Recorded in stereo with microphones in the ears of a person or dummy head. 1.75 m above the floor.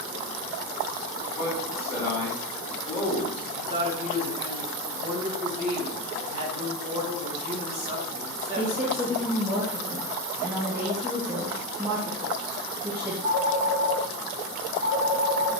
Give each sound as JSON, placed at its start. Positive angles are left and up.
{"t": 1.4, "sound": "a man speaking", "side_deg": 10, "distance_m": 4.0}
{"t": 3.6, "sound": "a woman speaking", "side_deg": -35, "distance_m": 2.0}
{"t": 8.6, "sound": "a woman speaking", "side_deg": -20, "distance_m": 2.0}
{"t": 13.2, "sound": "a phone ringing", "side_deg": -40, "distance_m": 2.0}